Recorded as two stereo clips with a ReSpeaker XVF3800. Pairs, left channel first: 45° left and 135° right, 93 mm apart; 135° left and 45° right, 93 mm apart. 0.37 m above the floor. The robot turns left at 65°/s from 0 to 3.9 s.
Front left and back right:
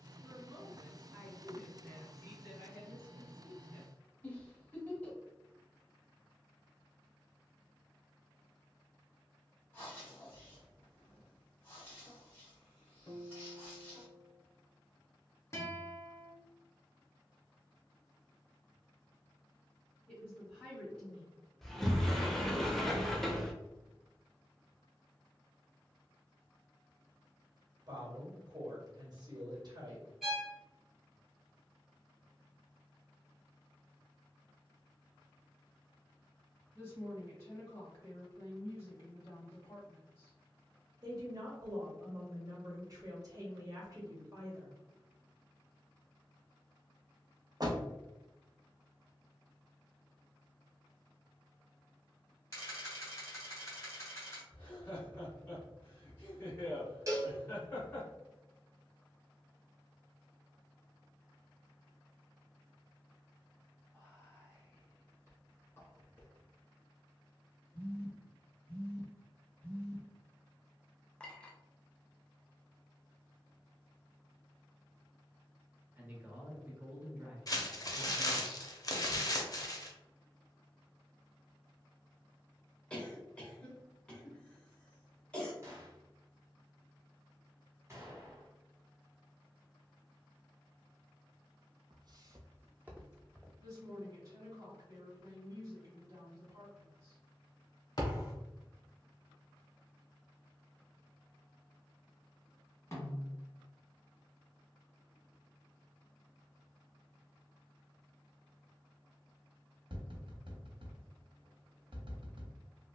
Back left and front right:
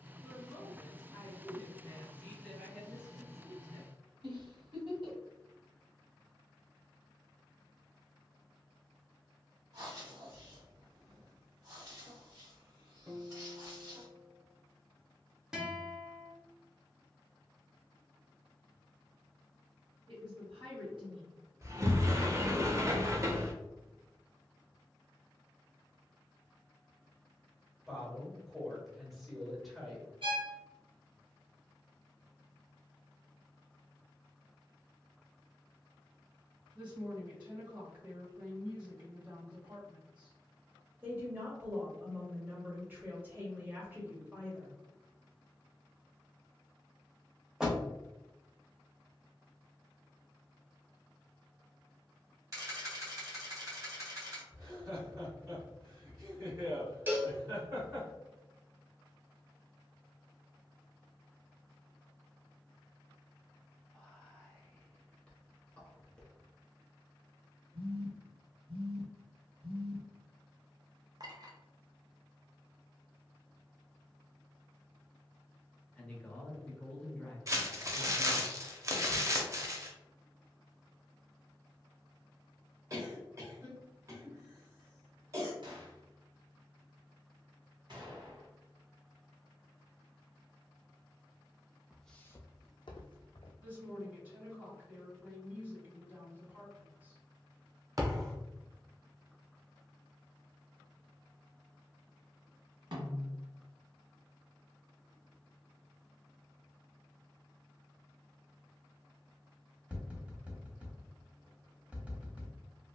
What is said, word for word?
For a moment, I did, and he said I had misconceived him. It was the pirate demon. Bottle, cork, and seal it tight. This morning at ten o'clock, they were playing music in Madame's apartments. They do not belong among the number who trail tamely after you, either. Yeah. And the god of the golden dragon This morning at ten o'clock, they were playing music in Madame's apartments.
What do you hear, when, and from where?
0.2 s a woman speaking: 155° right, 1.6 m; by 3.9 s 30° right, 1.6 m
4.2 s a giggle: 30° right, 1.8 m
9.7 s breathing: 15° right, 1.7 m
13.1 s a guitar: straight ahead, 0.9 m
15.5 s a guitar: 30° left, 0.7 m
20.1 s a woman speaking: 40° right, 1.8 m
21.6 s a sliding door: 40° right, 0.6 m
27.9 s a woman speaking: 135° right, 1.5 m
30.2 s a violin: 50° right, 1.3 m
36.7 s a woman speaking: 10° right, 1.8 m
41.0 s a woman speaking: 105° right, 1.3 m
47.6 s a door slam: 125° right, 0.8 m
52.5 s a camera shutter: 5° right, 1.7 m
54.5 s laughter: 15° right, 1.1 m
57.1 s a cowbell: 105° right, 0.7 m
63.9 s whispering: 70° left, 1.3 m
67.7 s a phone buzzing: 30° right, 1.2 m
71.2 s a clink: 30° right, 0.7 m
76.0 s a man speaking: 170° right, 0.8 m
77.5 s crumpling: 5° left, 0.6 m
82.9 s a cough: 30° right, 1.0 m
85.6 s a gunshot: 75° right, 1.1 m
91.9 s footsteps: 125° right, 0.5 m; by 93.5 s 140° left, 1.1 m
93.6 s a woman speaking: 110° right, 1.7 m
98.0 s a thud: 5° left, 0.9 m
102.9 s a snare drum: 15° right, 1.3 m
109.9 s tapping: 120° right, 1.0 m